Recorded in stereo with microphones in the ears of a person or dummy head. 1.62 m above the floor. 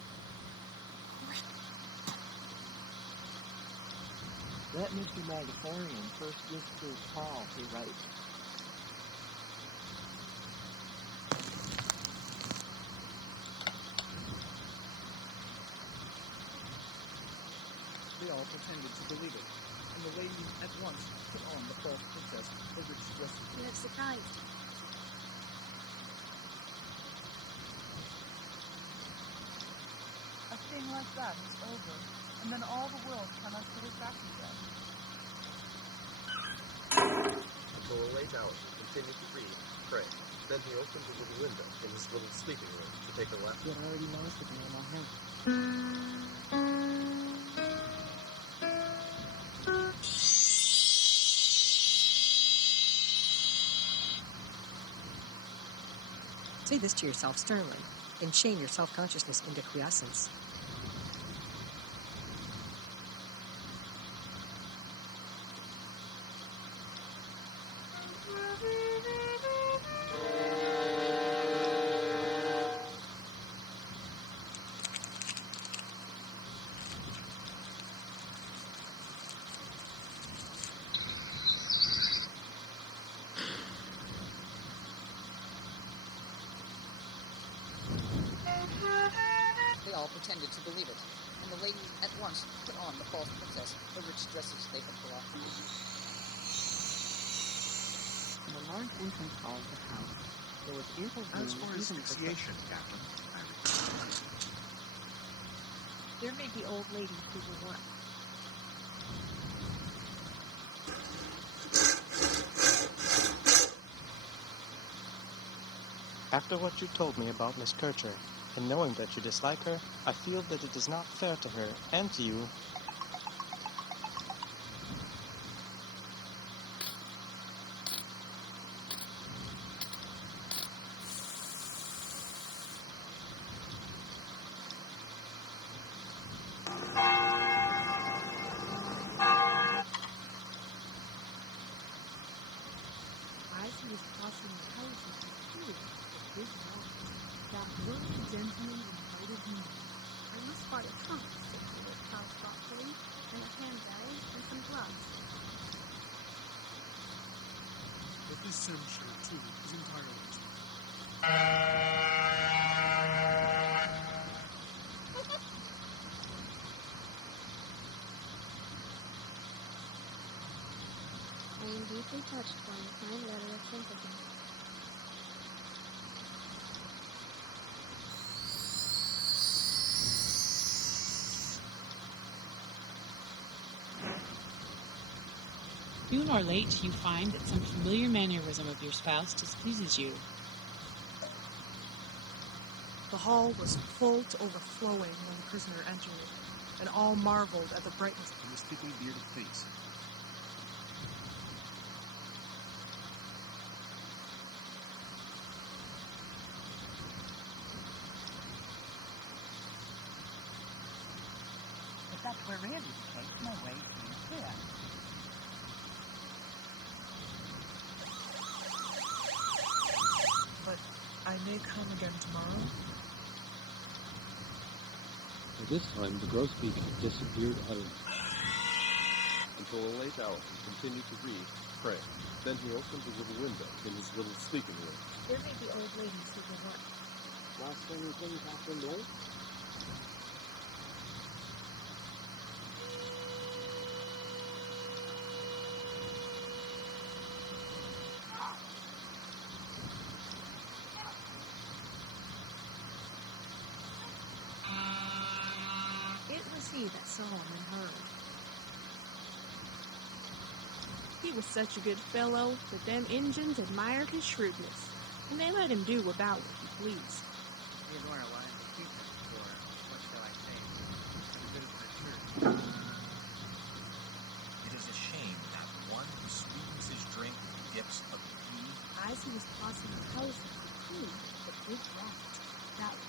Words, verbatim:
That Mister Magatherian first whispers Paul to write. They all pretended to believe it, and the lady at once put on the false princess a rich dress. You look surprised. A thing like that is over, and then all the world cannot put it back again. So Lay Dowser continued to read, pray. Then he opened a little window in his little sleeping room to take a left. You already noticed it in my head. Say this to yourself sternly, and chain your self-consciousness into quiescence. They all pretended to believe it, and the lady at once put on the false princess the rich dresses they had brought. In the large entrance hall of the house, there was ample room. As for asphyxiation, Captain, I repeat. There may be old ladies who will want. After what you told me about Miss Kircher, and knowing that you dislike her, I feel that it is not fair to her and to you. As he was crossing the house with his food, his house, that worthy gentleman invited me. I must buy a trunk, said the old house thoughtfully, and a handbag and some gloves. But this censure, too, is entirely I am deeply touched by the kind letter of sympathy. Soon or late, you find that some familiar mannerism of your spouse displeases you. The hall was full to overflowing when the prisoner entered, and all marveled at the brightness of his thickly bearded face. If that were really the case, no way seems clear. But I may come again tomorrow. By this time, the grosbeak had disappeared utterly. Until a late hour, he continued to read, pray. Then he opened a little window in his little sleeping room. There may be old ladies who will want. Lost anything, Captain Blake? It was he that saw him and heard. He was such a good fellow that them Injuns admired his shrewdness, and they let him do about what he pleased. Theodora wanted to keep him for, what shall I say, a bit of her church. It is a shame that one who sweetens his drink with the gifts of the tea. As he was crossing the house with the tea, the big raft, that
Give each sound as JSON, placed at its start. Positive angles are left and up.
{"t": 1.0, "sound": "throat clearing", "side_deg": -70}
{"t": 4.7, "sound": "a woman speaking", "side_deg": -10}
{"t": 11.3, "sound": "a crack", "side_deg": -55}
{"t": 13.4, "sound": "crushing", "side_deg": 25}
{"t": 18.2, "sound": "a man speaking", "side_deg": 70}
{"t": 23.6, "sound": "a woman speaking", "side_deg": -70}
{"t": 30.5, "sound": "a woman speaking", "side_deg": -20}
{"t": 36.3, "sound": "a door slam", "side_deg": -10}
{"t": 37.7, "sound": "a man speaking", "side_deg": -85}
{"t": 43.6, "sound": "a man speaking", "side_deg": -60}
{"t": 45.5, "sound": "a piano", "side_deg": 70}
{"t": 50.0, "sound": "a chime", "side_deg": 70}
{"t": 56.7, "sound": "a man speaking", "side_deg": -85}
{"t": 67.9, "sound": "a flute", "side_deg": 55}
{"t": 70.1, "sound": "a violin", "side_deg": 5}
{"t": 74.5, "sound": "crumpling", "side_deg": 45}
{"t": 80.9, "sound": "a bird", "side_deg": -20}
{"t": 83.4, "sound": "a gunshot", "side_deg": -5}
{"t": 88.5, "sound": "a flute", "side_deg": -60}
{"t": 89.8, "sound": "a man speaking", "side_deg": 20}
{"t": 95.3, "sound": "sawing", "side_deg": -55}
{"t": 98.5, "sound": "a man speaking", "side_deg": -15}
{"t": 101.3, "sound": "a man speaking", "side_deg": 75}
{"t": 103.6, "sound": "a gunshot", "side_deg": -85}
{"t": 106.2, "sound": "a woman speaking", "side_deg": 5}
{"t": 110.9, "sound": "sawing", "side_deg": -80}
{"t": 116.3, "sound": "a man speaking", "side_deg": 20}
{"t": 122.8, "sound": "a ringtone", "side_deg": -15}
{"t": 126.8, "sound": "a dropped coin", "side_deg": 5}
{"t": 131.0, "sound": "a hiss", "side_deg": 85}
{"t": 136.7, "sound": "a bell", "side_deg": 15}
{"t": 139.9, "sound": "dishes clattering", "side_deg": 85}
{"t": 143.5, "sound": "a woman speaking", "side_deg": -50}
{"t": 150.3, "sound": "a woman speaking", "side_deg": -80}
{"t": 158.3, "sound": "a man speaking", "side_deg": 85}
{"t": 161.2, "sound": "a car horn", "side_deg": 50}
{"t": 165.1, "sound": "a giggle", "side_deg": 25}
{"t": 171.6, "sound": "a woman speaking", "side_deg": -30}
{"t": 178.1, "sound": "a chime", "side_deg": -50}
{"t": 183.9, "sound": "a whoosh", "side_deg": -10}
{"t": 186.1, "sound": "a woman speaking", "side_deg": -40}
{"t": 191.2, "sound": "a cowbell", "side_deg": 65}
{"t": 193.1, "sound": "a woman speaking", "side_deg": -80}
{"t": 198.4, "sound": "a man speaking", "side_deg": -50}
{"t": 212.1, "sound": "a man speaking", "side_deg": 10}
{"t": 218.0, "sound": "a siren", "side_deg": -75}
{"t": 220.6, "sound": "a woman speaking", "side_deg": -80}
{"t": 225.6, "sound": "a man speaking", "side_deg": -30}
{"t": 228.1, "sound": "a scream", "side_deg": 40}
{"t": 229.6, "sound": "a man speaking", "side_deg": 35}
{"t": 235.3, "sound": "a woman speaking", "side_deg": 90}
{"t": 237.6, "sound": "a man speaking", "side_deg": 25}
{"t": 242.7, "sound": "a violin", "side_deg": -80}
{"t": 248.3, "sound": "a shout", "side_deg": -5}
{"t": 254.6, "sound": "a car horn", "side_deg": -35}
{"t": 256.3, "sound": "a woman speaking", "side_deg": -55}
{"t": 261.2, "sound": "a woman speaking", "side_deg": -65}
{"t": 267.9, "sound": "a man speaking", "side_deg": -70}
{"t": 272.4, "sound": "a piano", "side_deg": -65}
{"t": 274.6, "sound": "a man speaking", "side_deg": -75}
{"t": 279.0, "sound": "a woman speaking", "side_deg": 60}